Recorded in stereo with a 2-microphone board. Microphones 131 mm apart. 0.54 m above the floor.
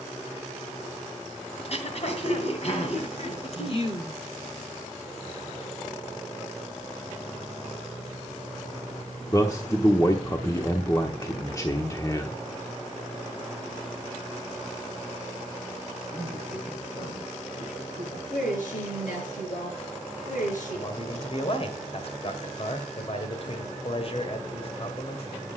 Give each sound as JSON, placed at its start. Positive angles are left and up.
{"t": 1.6, "sound": "throat clearing", "side_deg": 55, "distance_m": 2.5}
{"t": 3.5, "sound": "a woman speaking", "side_deg": 45, "distance_m": 1.7}
{"t": 9.3, "sound": "a man speaking", "side_deg": 25, "distance_m": 1.0}
{"t": 16.1, "sound": "a man speaking", "side_deg": 80, "distance_m": 9.5}
{"t": 18.3, "sound": "a woman speaking", "side_deg": 75, "distance_m": 7.5}
{"t": 20.7, "sound": "a man speaking", "side_deg": 45, "distance_m": 2.0}